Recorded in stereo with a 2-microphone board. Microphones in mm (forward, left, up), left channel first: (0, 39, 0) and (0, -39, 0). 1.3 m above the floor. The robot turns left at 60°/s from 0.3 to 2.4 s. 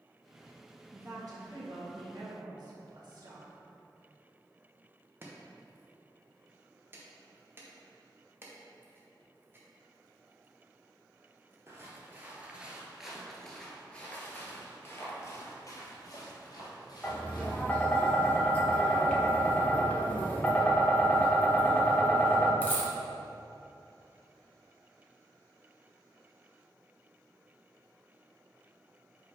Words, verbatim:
In fact, pretty well he never won a surplus stock.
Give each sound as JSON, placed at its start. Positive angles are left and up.
{"t": 0.9, "sound": "a woman speaking", "azimuth_deg": -30, "distance_m": 1.8}
{"t": 5.2, "sound": "chopping", "side_deg": -30, "distance_m": 1.0}
{"t": 11.7, "sound": "footsteps", "side_deg": -30, "distance_m": 1.5}
{"t": 17.0, "sound": "tapping", "side_deg": 20, "distance_m": 0.9}
{"t": 22.6, "sound": "a dropped coin", "side_deg": 20, "distance_m": 1.4}